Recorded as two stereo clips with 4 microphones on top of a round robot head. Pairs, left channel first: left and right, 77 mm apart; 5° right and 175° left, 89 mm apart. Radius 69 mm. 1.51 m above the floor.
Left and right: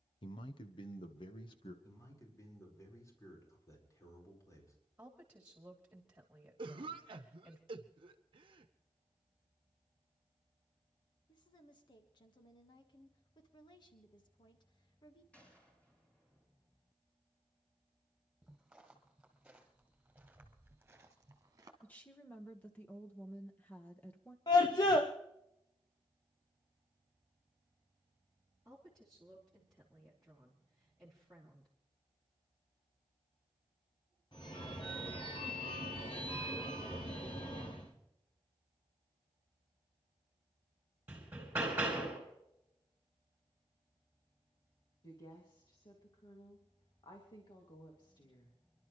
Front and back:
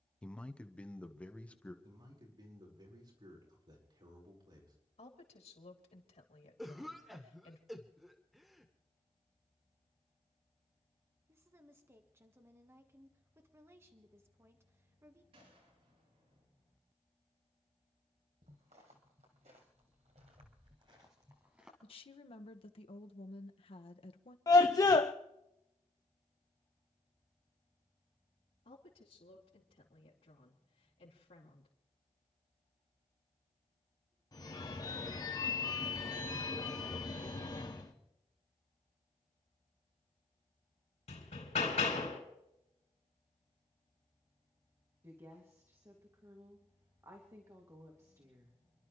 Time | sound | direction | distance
0.2 | a man speaking | 75° left | 1.0 m
1.8 | a man speaking | 135° left | 5 m
5.0 | a woman speaking | 10° right | 3 m
6.6 | a cough | 100° right | 0.9 m
11.3 | a woman speaking | 110° left | 1.6 m
15.3 | a gunshot | 160° left | 6 m
18.4 | footsteps | 175° right | 4 m
21.8 | a woman speaking | 15° left | 1.4 m
24.5 | a scream | 45° left | 0.9 m
28.6 | a woman speaking | 5° left | 3 m
34.3 | a phone ringing | 35° left | 1.5 m
41.1 | hammering | 15° right | 4.5 m
45.0 | a woman speaking | 115° left | 2.5 m